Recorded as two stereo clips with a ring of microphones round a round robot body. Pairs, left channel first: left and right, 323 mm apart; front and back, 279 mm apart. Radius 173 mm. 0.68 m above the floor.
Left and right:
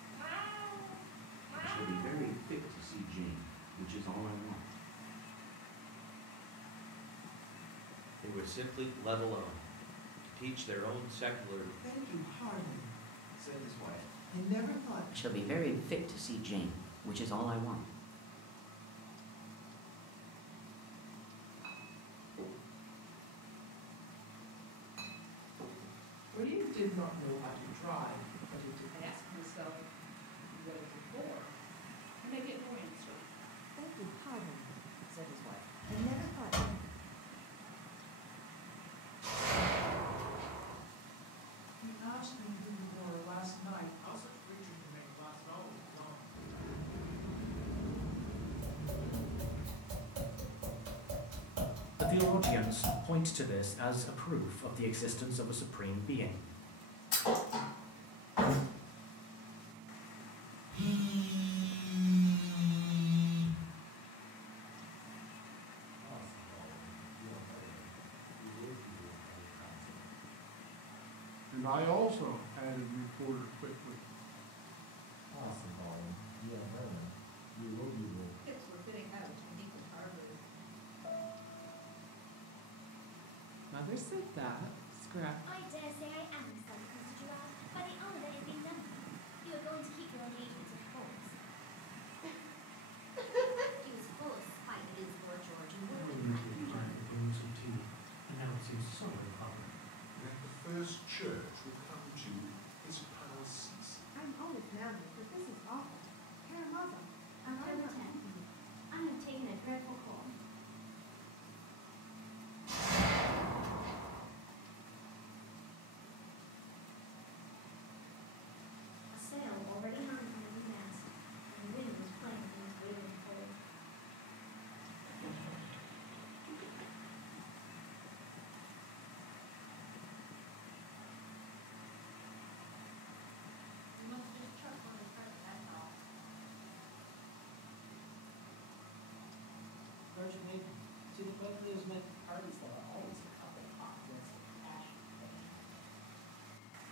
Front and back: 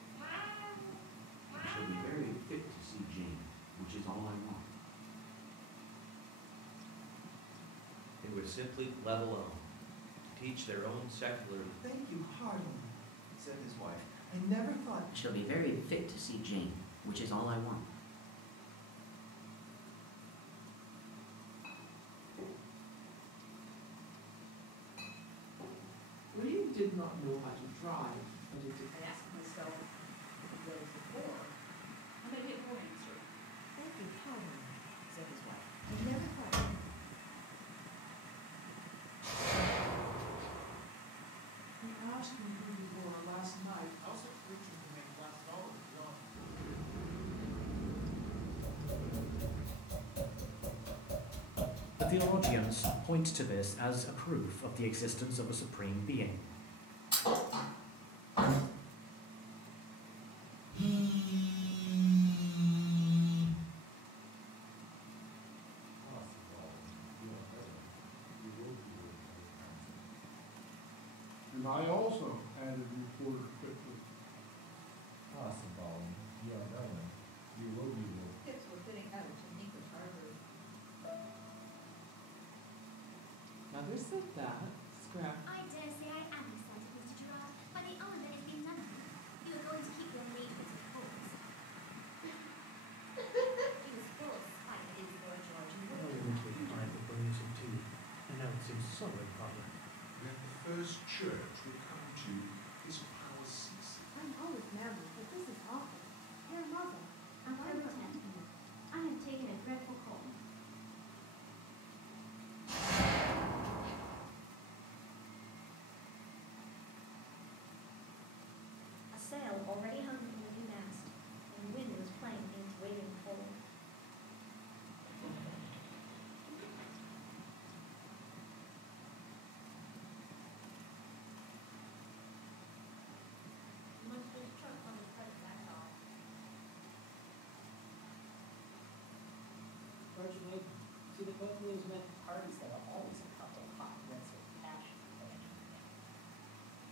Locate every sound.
0.1 s a cat meowing: 95° right, 1.7 m
1.6 s a man speaking: 100° right, 0.8 m
8.2 s a man speaking: 145° right, 0.7 m
11.8 s a man speaking: 105° left, 1.5 m
15.1 s a man speaking: straight ahead, 0.7 m
21.6 s a clink: 55° right, 0.7 m
26.3 s a woman speaking: 85° right, 1.9 m
28.9 s a woman speaking: 65° right, 1.0 m
33.8 s a man speaking: 15° right, 0.5 m
35.8 s a drawer: 120° left, 1.3 m
39.2 s a whoosh: 85° right, 1.8 m
41.8 s a woman speaking: 120° left, 1.4 m
44.0 s a man speaking: 115° left, 1.3 m
46.3 s a sliding door: 60° left, 1.5 m
48.6 s tapping: 60° right, 2 m
52.0 s a man speaking: 45° left, 0.6 m
57.1 s a thud: 70° left, 1.9 m
60.7 s a phone buzzing: 90° right, 2.0 m
66.0 s a man speaking: 75° right, 2 m
71.5 s a man speaking: 65° right, 0.6 m
75.3 s a man speaking: 100° left, 1.7 m
78.5 s a woman speaking: 95° right, 1.2 m
81.0 s a piano: 60° left, 0.8 m
83.7 s a woman speaking: 125° right, 0.5 m
85.5 s a woman speaking: 20° left, 0.8 m
92.2 s laughter: 5° right, 1.1 m
93.8 s a woman speaking: 115° right, 0.9 m
95.9 s a man speaking: 80° left, 1.6 m
100.2 s a man speaking: 15° left, 1.3 m
104.2 s a woman speaking: 55° left, 0.6 m
107.4 s a woman speaking: 70° right, 2 m
112.7 s a whoosh: 75° right, 2 m
119.1 s a woman speaking: 85° left, 1.6 m
125.0 s a splash: 115° right, 0.8 m
133.9 s a woman speaking: 80° right, 1.4 m
140.2 s a man speaking: 70° right, 2 m
142.1 s a man speaking: 100° left, 1.9 m